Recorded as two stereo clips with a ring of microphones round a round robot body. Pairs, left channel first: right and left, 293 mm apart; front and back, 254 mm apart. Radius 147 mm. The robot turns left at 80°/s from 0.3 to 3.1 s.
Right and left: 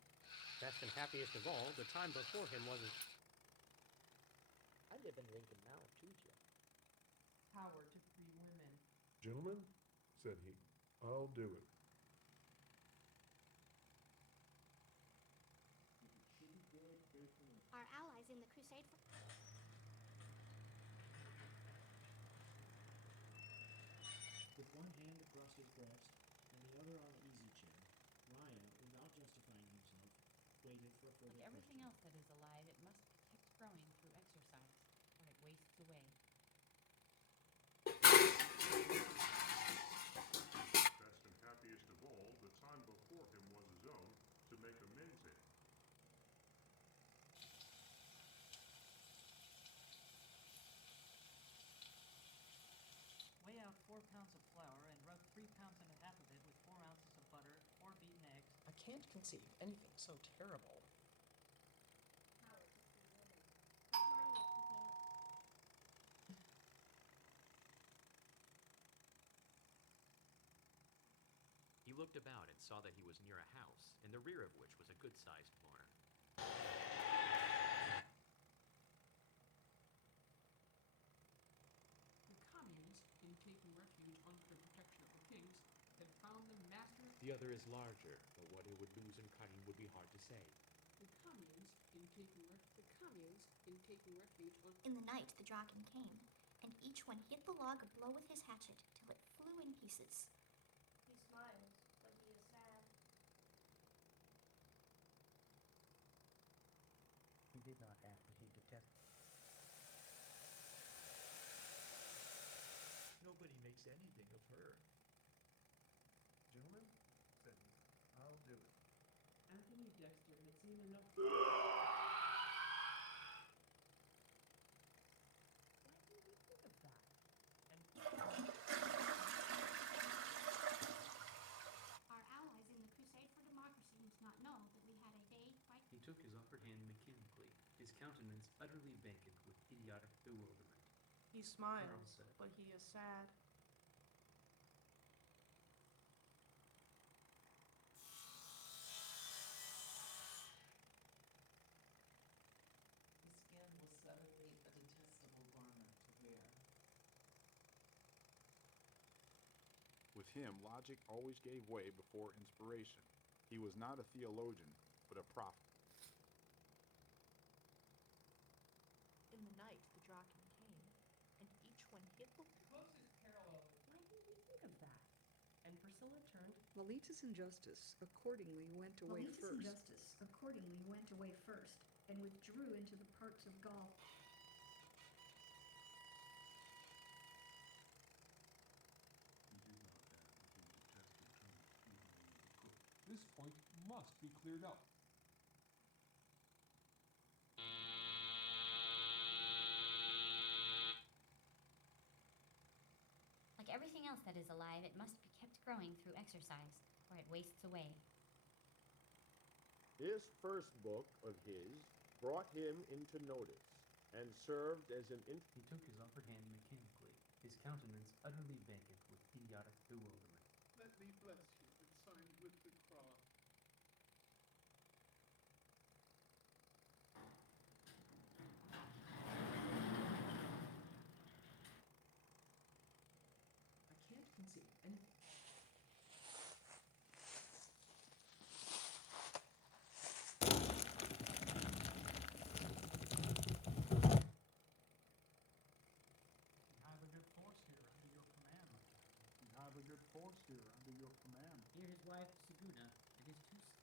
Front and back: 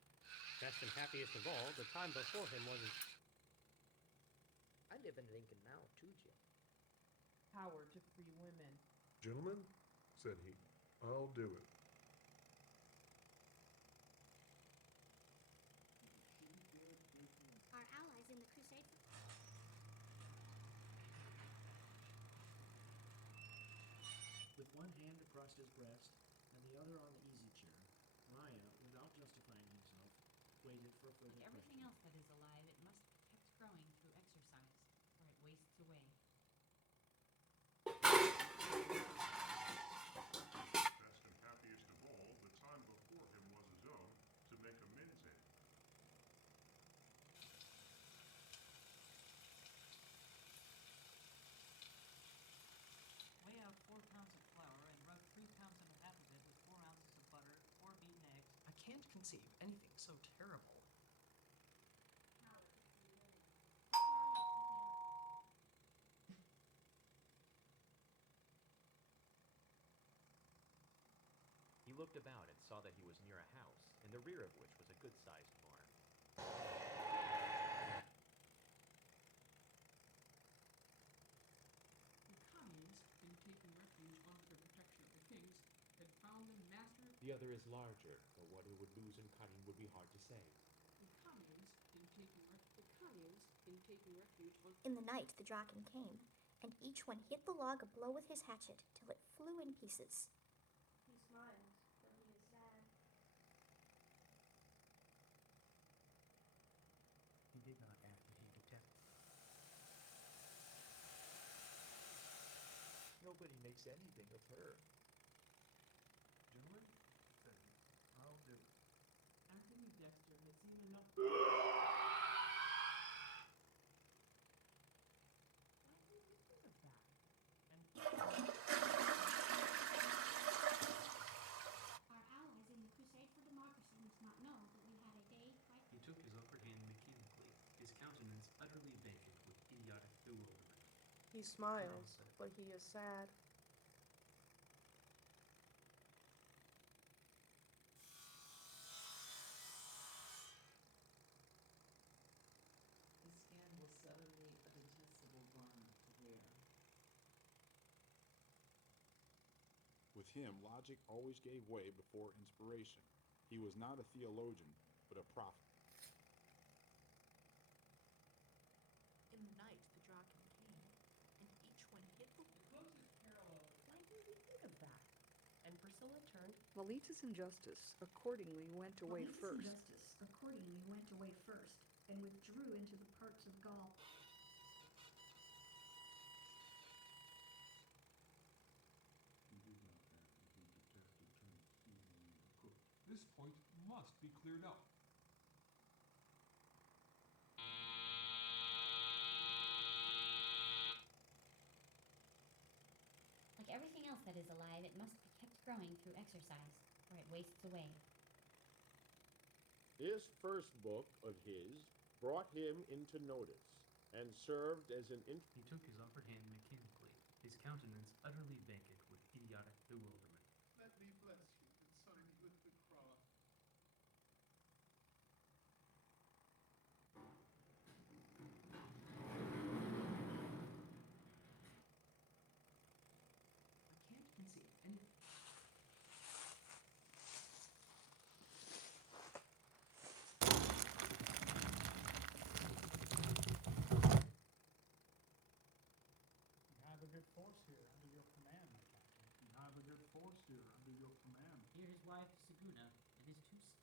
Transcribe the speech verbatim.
Best and happiest of all, the time before him wasn't... I live in Lincoln now, too, Jim. Power to free women. Gentlemen, said he, I'll do it. Our allies in the crusade for... With one hand across his breast and the other on the easy chair, Raya, without justifying himself, waited for further Like everything questions. else that is alive, it must be kept growing through exercise, or it wastes away. Best and happiest of all, the time before him was his own to make amends in. Weigh out four pounds of flour and rub three pounds on an apple bit with four ounces of butter, four beaten eggs. I can't conceive anything so terrible. He looked about and saw that he was near a house, in the rear of which was a good-sized barn. In taking refuge under the protection of the kings, had found them master. The other is larger, but what it would lose in cutting would be hard to say. The communes in taking refuge. The communes in taking refuge on. In the night, the dragon came, and each one hit the log a blow with his hatchet till it flew in pieces. He smiled, but he was sad. He did not act that he detested. Nobody makes anything of her. Gentlemen, said he, I'll do it. Anthony Dexter had seen enough. Why do you think of that? And our allies in the crusade for democracy must not know that we had a day quite. He took his upper hand mechanically, his countenance utterly vacant with idiotic bewilderment. He smiles, but he is sad. The skin was suddenly a detestable garment to wear. With him, logic always gave way before inspiration. He was not a theologian, but a prophet. In the night, the dragon came, and each one hit the... The closest parallel... Why did you think of that? And Priscilla turned... Melita's injustice accordingly went away Melita's first. Melita's injustice accordingly went away first, and withdrew into the parts of Gaul. This point must be cleared up. Like everything else that is alive, it must be kept growing through exercise, or it wastes away. This first book of his brought him into notice, and served as an... Inf- he took his offered hand mechanically, his countenance utterly vacant with idiotic bewilderment. Let me bless you and sign with the cross. See anything. You have a good force here under your command, my captain. You have a good force here under your command. Here his wife, Siguna, and his two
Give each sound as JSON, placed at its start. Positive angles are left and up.
{"t": 0.6, "sound": "a man speaking", "azimuth_deg": 25, "distance_m": 0.8}
{"t": 3.0, "sound": "cutlery clinking", "azimuth_deg": 70, "distance_m": 0.6}
{"t": 4.9, "sound": "a man speaking", "azimuth_deg": 30, "distance_m": 1.1}
{"t": 7.5, "sound": "a woman speaking", "azimuth_deg": 100, "distance_m": 3.0}
{"t": 9.2, "sound": "a man speaking", "azimuth_deg": 35, "distance_m": 1.5}
{"t": 16.0, "sound": "a man speaking", "azimuth_deg": -35, "distance_m": 6.5}
{"t": 17.7, "sound": "a woman speaking", "azimuth_deg": 0, "distance_m": 1.3}
{"t": 19.1, "sound": "a squeak", "azimuth_deg": -140, "distance_m": 1.5}
{"t": 24.6, "sound": "a man speaking", "azimuth_deg": 155, "distance_m": 4.5}
{"t": 31.3, "sound": "a woman speaking", "azimuth_deg": 5, "distance_m": 2.5}
{"t": 37.9, "sound": "dishes clattering", "azimuth_deg": -95, "distance_m": 0.6}
{"t": 41.0, "sound": "a man speaking", "azimuth_deg": -170, "distance_m": 6.0}
{"t": 47.4, "sound": "frying", "azimuth_deg": -20, "distance_m": 2.5}
{"t": 53.4, "sound": "a man speaking", "azimuth_deg": -5, "distance_m": 3.5}
{"t": 58.7, "sound": "a woman speaking", "azimuth_deg": -15, "distance_m": 1.6}
{"t": 62.4, "sound": "a woman speaking", "azimuth_deg": -40, "distance_m": 7.0}
{"t": 63.9, "sound": "a doorbell", "azimuth_deg": 105, "distance_m": 2.5}
{"t": 66.3, "sound": "a snare drum", "azimuth_deg": -165, "distance_m": 5.5}
{"t": 71.9, "sound": "a man speaking", "azimuth_deg": -95, "distance_m": 1.1}
{"t": 76.4, "sound": "a shout", "azimuth_deg": -105, "distance_m": 1.5}
{"t": 82.3, "sound": "a man speaking", "azimuth_deg": -55, "distance_m": 4.5}
{"t": 87.2, "sound": "a man speaking", "azimuth_deg": -130, "distance_m": 1.4}
{"t": 91.0, "sound": "a man speaking", "azimuth_deg": -165, "distance_m": 5.5}
{"t": 92.8, "sound": "a man speaking", "azimuth_deg": -135, "distance_m": 1.8}
{"t": 94.8, "sound": "a woman speaking", "azimuth_deg": 100, "distance_m": 1.6}
{"t": 101.1, "sound": "a woman speaking", "azimuth_deg": -80, "distance_m": 9.5}
{"t": 107.5, "sound": "a man speaking", "azimuth_deg": -10, "distance_m": 2.0}
{"t": 109.0, "sound": "boiling", "azimuth_deg": -35, "distance_m": 8.5}
{"t": 113.2, "sound": "a man speaking", "azimuth_deg": 110, "distance_m": 1.7}
{"t": 116.5, "sound": "a man speaking", "azimuth_deg": -140, "distance_m": 2.5}
{"t": 119.5, "sound": "a woman speaking", "azimuth_deg": -150, "distance_m": 5.5}
{"t": 121.2, "sound": "a shout", "azimuth_deg": 140, "distance_m": 4.0}
{"t": 125.8, "sound": "a woman speaking", "azimuth_deg": -45, "distance_m": 2.0}
{"t": 128.0, "sound": "a toilet flushing", "azimuth_deg": 140, "distance_m": 0.6}
{"t": 132.1, "sound": "a woman speaking", "azimuth_deg": -110, "distance_m": 4.5}
{"t": 135.9, "sound": "a man speaking", "azimuth_deg": 180, "distance_m": 7.5}
{"t": 141.3, "sound": "a woman speaking", "azimuth_deg": 75, "distance_m": 1.6}
{"t": 147.9, "sound": "sawing", "azimuth_deg": -90, "distance_m": 9.0}
{"t": 153.2, "sound": "a woman speaking", "azimuth_deg": -95, "distance_m": 8.5}
{"t": 160.2, "sound": "a man speaking", "azimuth_deg": -10, "distance_m": 0.8}
{"t": 165.9, "sound": "tearing paper", "azimuth_deg": 125, "distance_m": 2.0}
{"t": 169.3, "sound": "a woman speaking", "azimuth_deg": -175, "distance_m": 1.9}
{"t": 172.5, "sound": "a woman speaking", "azimuth_deg": -110, "distance_m": 9.5}
{"t": 173.9, "sound": "a woman speaking", "azimuth_deg": 145, "distance_m": 3.5}
{"t": 176.8, "sound": "a woman speaking", "azimuth_deg": 100, "distance_m": 0.8}
{"t": 179.1, "sound": "a woman speaking", "azimuth_deg": -135, "distance_m": 5.5}
{"t": 184.0, "sound": "a violin", "azimuth_deg": 110, "distance_m": 1.8}
{"t": 189.5, "sound": "a man speaking", "azimuth_deg": -70, "distance_m": 5.0}
{"t": 193.1, "sound": "a man speaking", "azimuth_deg": -10, "distance_m": 2.5}
{"t": 197.6, "sound": "a buzzer", "azimuth_deg": -15, "distance_m": 3.5}
{"t": 203.6, "sound": "a woman speaking", "azimuth_deg": -115, "distance_m": 2.5}
{"t": 210.0, "sound": "a man speaking", "azimuth_deg": 145, "distance_m": 0.8}
{"t": 215.6, "sound": "a man speaking", "azimuth_deg": 165, "distance_m": 2.5}
{"t": 220.8, "sound": "a man speaking", "azimuth_deg": 180, "distance_m": 9.0}
{"t": 227.2, "sound": "a sliding door", "azimuth_deg": -85, "distance_m": 2.5}
{"t": 233.9, "sound": "a woman speaking", "azimuth_deg": -40, "distance_m": 6.0}
{"t": 235.2, "sound": "footsteps", "azimuth_deg": 25, "distance_m": 2.5}
{"t": 240.4, "sound": "crumpling", "azimuth_deg": -160, "distance_m": 0.7}
{"t": 246.7, "sound": "a man speaking", "azimuth_deg": 60, "distance_m": 4.0}
{"t": 249.4, "sound": "a man speaking", "azimuth_deg": 0, "distance_m": 3.5}
{"t": 251.7, "sound": "a man speaking", "azimuth_deg": -145, "distance_m": 5.0}